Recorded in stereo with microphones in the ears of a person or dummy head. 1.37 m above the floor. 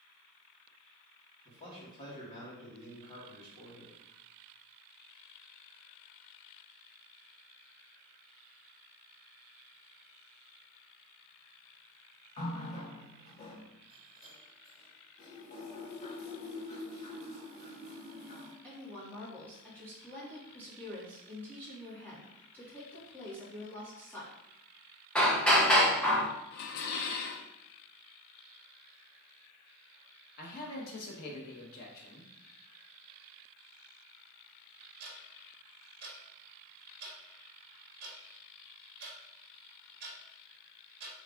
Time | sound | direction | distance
1.4 | a man speaking | 25° left (ahead or behind) | 1.9 m
12.4 | a running tap | 35° left (ahead or behind) | 1.5 m
18.6 | a woman speaking | 5° left (ahead or behind) | 1.8 m
25.1 | hammering | 5° left (ahead or behind) | 0.9 m
26.5 | dishes clattering | 55° left (ahead or behind) | 0.5 m
30.4 | a man speaking | 60° left (ahead or behind) | 1.4 m
35.0 | ticking | 60° right (ahead or behind) | 1.4 m